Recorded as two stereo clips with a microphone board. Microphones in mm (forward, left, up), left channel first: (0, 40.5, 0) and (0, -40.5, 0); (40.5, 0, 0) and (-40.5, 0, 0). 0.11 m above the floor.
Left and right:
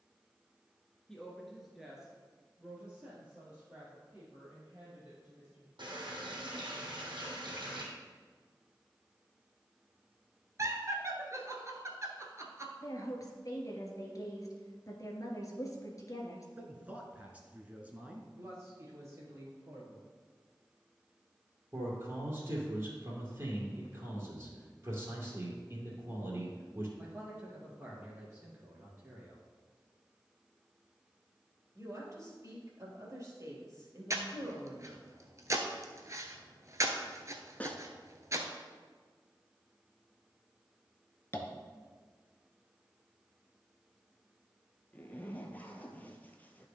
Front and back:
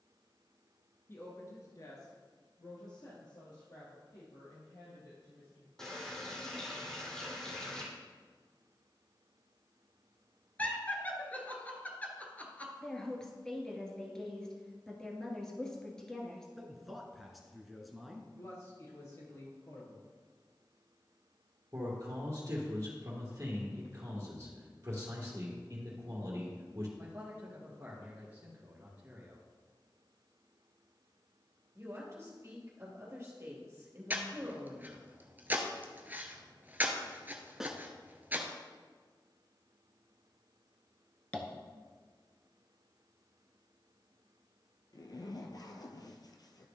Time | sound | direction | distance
1.1 | a woman speaking | 15° left | 1.2 m
5.8 | a running tap | 80° right | 2.5 m
10.6 | laughter | 60° right | 1.4 m
12.8 | a woman speaking | 80° left | 1.7 m
16.6 | a man speaking | 90° right | 1.1 m
18.4 | a man speaking | 45° right | 2.5 m
21.7 | a man speaking | 130° right | 2.5 m
27.0 | a man speaking | 125° right | 2 m
31.8 | a woman speaking | 130° right | 3 m
34.1 | breathing | 120° right | 1.0 m
37.6 | a snare drum | 110° left | 0.5 m
41.3 | tapping | 60° left | 1.1 m
44.9 | a zipper | 25° left | 0.9 m